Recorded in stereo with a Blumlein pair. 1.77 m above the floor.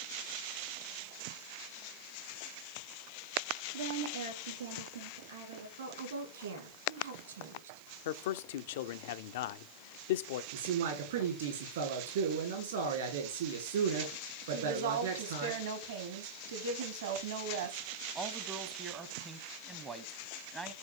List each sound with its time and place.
3.7 s a woman speaking: 65° right, 3 m
5.8 s a woman speaking: 65° right, 2.5 m
8.1 s a man speaking: 55° left, 0.7 m
10.5 s a man speaking: 60° right, 2 m
14.5 s a woman speaking: 55° right, 1.7 m
18.1 s a man speaking: 20° right, 0.9 m